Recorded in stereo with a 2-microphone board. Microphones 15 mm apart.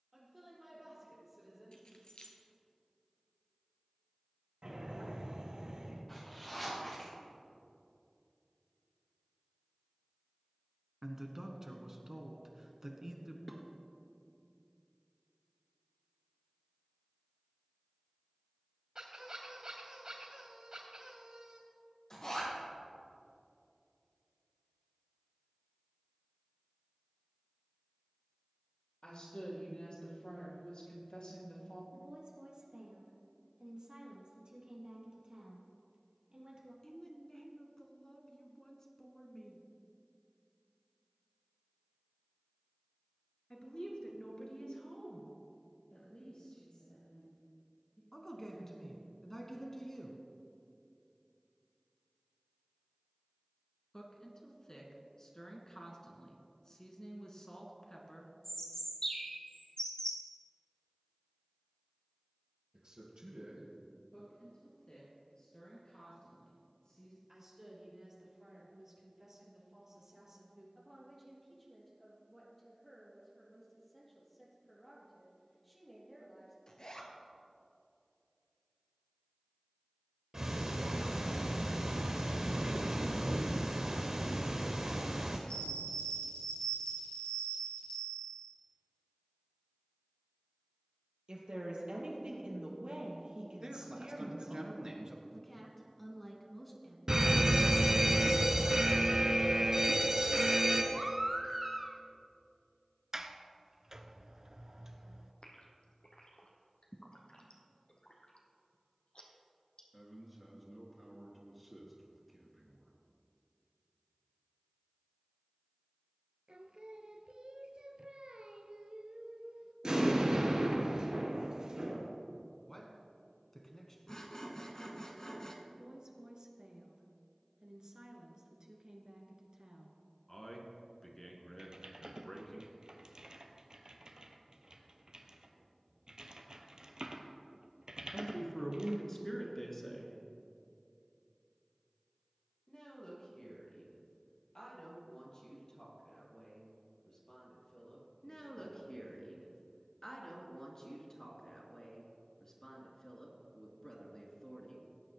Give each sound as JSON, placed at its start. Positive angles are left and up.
{"t": 0.1, "sound": "a woman speaking", "side_deg": -10, "distance_m": 4.5}
{"t": 1.7, "sound": "keys jangling", "side_deg": 60, "distance_m": 1.5}
{"t": 4.6, "sound": "breathing", "side_deg": -65, "distance_m": 4.0}
{"t": 6.1, "sound": "a zipper", "side_deg": 15, "distance_m": 3.5}
{"t": 11.0, "sound": "a man speaking", "side_deg": -25, "distance_m": 1.4}
{"t": 13.5, "sound": "dishes clattering", "side_deg": -10, "distance_m": 1.6}
{"t": 18.9, "sound": "a squeak", "side_deg": -55, "distance_m": 3.0}
{"t": 22.1, "sound": "a zipper", "side_deg": 40, "distance_m": 3.5}
{"t": 29.0, "sound": "a woman speaking", "side_deg": 75, "distance_m": 4.0}
{"t": 31.9, "sound": "a woman speaking", "side_deg": -50, "distance_m": 3.5}
{"t": 36.8, "sound": "a woman speaking", "side_deg": 30, "distance_m": 1.4}
{"t": 43.5, "sound": "a woman speaking", "side_deg": 55, "distance_m": 2.0}
{"t": 45.9, "sound": "a woman speaking", "side_deg": 60, "distance_m": 4.0}
{"t": 48.1, "sound": "a man speaking", "side_deg": 20, "distance_m": 1.2}
{"t": 53.9, "sound": "a woman speaking", "side_deg": 35, "distance_m": 1.7}
{"t": 58.4, "sound": "a bird", "side_deg": 35, "distance_m": 1.5}
{"t": 62.7, "sound": "a man speaking", "side_deg": -65, "distance_m": 2.5}
{"t": 64.1, "sound": "a woman speaking", "side_deg": 55, "distance_m": 3.0}
{"t": 67.3, "sound": "a woman speaking", "side_deg": -20, "distance_m": 4.0}
{"t": 70.8, "sound": "a woman speaking", "side_deg": 10, "distance_m": 3.5}
{"t": 76.7, "sound": "a zipper", "side_deg": 50, "distance_m": 1.5}
{"t": 80.3, "sound": "ticking", "side_deg": -45, "distance_m": 2.5}
{"t": 85.5, "sound": "a bell", "side_deg": 85, "distance_m": 3.5}
{"t": 91.3, "sound": "a woman speaking", "side_deg": -60, "distance_m": 3.0}
{"t": 93.6, "sound": "a man speaking", "side_deg": -50, "distance_m": 2.5}
{"t": 95.3, "sound": "a woman speaking", "side_deg": 10, "distance_m": 1.6}
{"t": 97.1, "sound": "an alarm", "side_deg": -40, "distance_m": 1.3}
{"t": 100.9, "sound": "a baby crying", "side_deg": -10, "distance_m": 1.1}
{"t": 103.1, "sound": "a sliding door", "side_deg": -30, "distance_m": 0.7}
{"t": 105.4, "sound": "a gasp", "side_deg": 70, "distance_m": 1.5}
{"t": 109.9, "sound": "a man speaking", "side_deg": -5, "distance_m": 1.8}
{"t": 116.5, "sound": "singing", "side_deg": -55, "distance_m": 0.8}
{"t": 119.8, "sound": "an explosion", "side_deg": -55, "distance_m": 3.0}
{"t": 122.7, "sound": "a man speaking", "side_deg": 20, "distance_m": 1.3}
{"t": 124.1, "sound": "sawing", "side_deg": 35, "distance_m": 1.1}
{"t": 125.7, "sound": "a woman speaking", "side_deg": -45, "distance_m": 1.6}
{"t": 130.3, "sound": "a man speaking", "side_deg": 25, "distance_m": 1.7}
{"t": 131.6, "sound": "typing on a keyboard", "side_deg": -40, "distance_m": 1.0}
{"t": 138.0, "sound": "a man speaking", "side_deg": 15, "distance_m": 2.0}
{"t": 142.7, "sound": "a woman speaking", "side_deg": 45, "distance_m": 3.0}
{"t": 148.2, "sound": "a woman speaking", "side_deg": 30, "distance_m": 2.5}